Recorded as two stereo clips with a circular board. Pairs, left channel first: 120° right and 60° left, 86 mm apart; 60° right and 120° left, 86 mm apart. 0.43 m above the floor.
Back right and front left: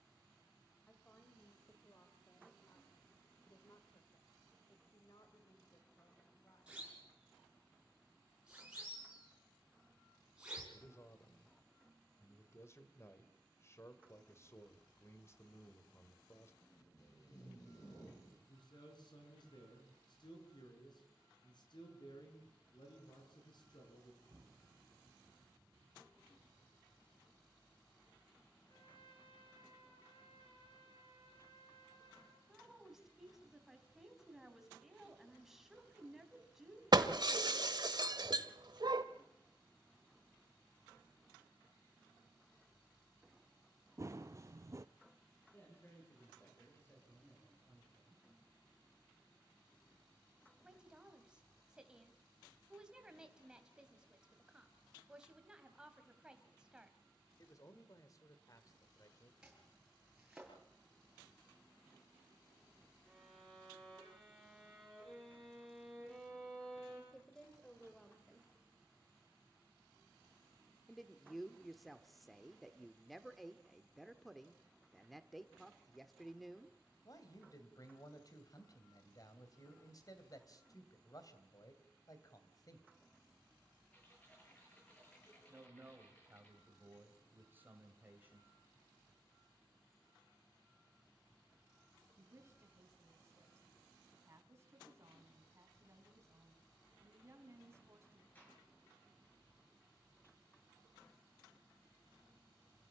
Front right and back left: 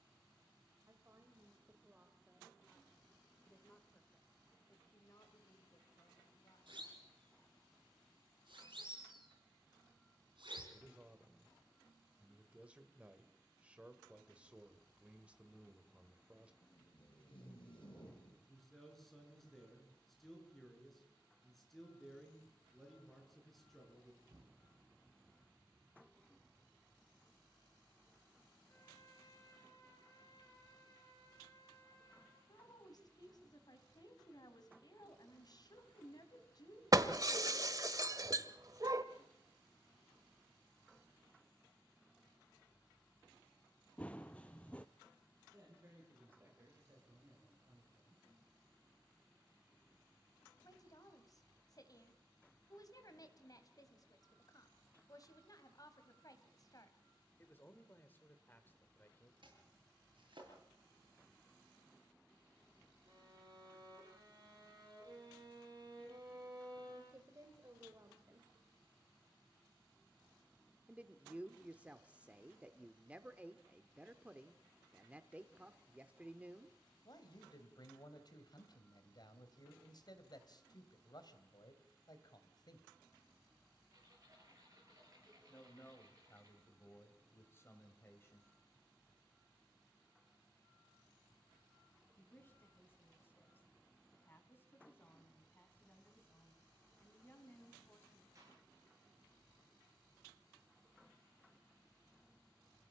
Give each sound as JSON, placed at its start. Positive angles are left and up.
{"t": 0.9, "sound": "a woman speaking", "azimuth_deg": 170, "distance_m": 2.5}
{"t": 6.7, "sound": "a siren", "azimuth_deg": 140, "distance_m": 8.5}
{"t": 10.7, "sound": "a man speaking", "azimuth_deg": -165, "distance_m": 1.9}
{"t": 16.6, "sound": "tape being pulled", "azimuth_deg": -80, "distance_m": 7.0}
{"t": 18.5, "sound": "a man speaking", "azimuth_deg": -150, "distance_m": 6.5}
{"t": 24.3, "sound": "an explosion", "azimuth_deg": 115, "distance_m": 2.5}
{"t": 28.7, "sound": "a trumpet", "azimuth_deg": -110, "distance_m": 5.0}
{"t": 32.5, "sound": "a woman speaking", "azimuth_deg": -25, "distance_m": 3.0}
{"t": 36.9, "sound": "breaking glass", "azimuth_deg": 80, "distance_m": 1.1}
{"t": 44.0, "sound": "running footsteps", "azimuth_deg": 15, "distance_m": 0.7}
{"t": 45.5, "sound": "a man speaking", "azimuth_deg": 180, "distance_m": 8.0}
{"t": 50.6, "sound": "a woman speaking", "azimuth_deg": -20, "distance_m": 2.5}
{"t": 57.4, "sound": "a man speaking", "azimuth_deg": -115, "distance_m": 1.9}
{"t": 59.4, "sound": "chopping", "azimuth_deg": 140, "distance_m": 7.5}
{"t": 63.0, "sound": "a violin", "azimuth_deg": 155, "distance_m": 7.5}
{"t": 67.1, "sound": "a woman speaking", "azimuth_deg": 160, "distance_m": 2.0}
{"t": 70.9, "sound": "a man speaking", "azimuth_deg": 150, "distance_m": 0.9}
{"t": 77.0, "sound": "a man speaking", "azimuth_deg": -85, "distance_m": 2.5}
{"t": 83.9, "sound": "typing on a keyboard", "azimuth_deg": 170, "distance_m": 9.0}
{"t": 85.5, "sound": "a man speaking", "azimuth_deg": 0, "distance_m": 2.5}
{"t": 92.2, "sound": "a woman speaking", "azimuth_deg": 5, "distance_m": 3.5}
{"t": 98.3, "sound": "a gunshot", "azimuth_deg": 170, "distance_m": 8.5}